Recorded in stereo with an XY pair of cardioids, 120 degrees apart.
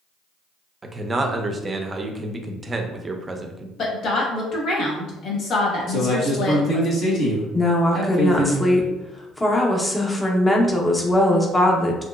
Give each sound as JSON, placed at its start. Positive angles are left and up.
{"t": 0.8, "sound": "a man speaking", "azimuth_deg": -25, "distance_m": 0.5}
{"t": 3.8, "sound": "a woman speaking", "azimuth_deg": 55, "distance_m": 1.1}
{"t": 5.9, "sound": "a man speaking", "azimuth_deg": 55, "distance_m": 1.1}
{"t": 7.5, "sound": "a woman speaking", "azimuth_deg": 15, "distance_m": 0.7}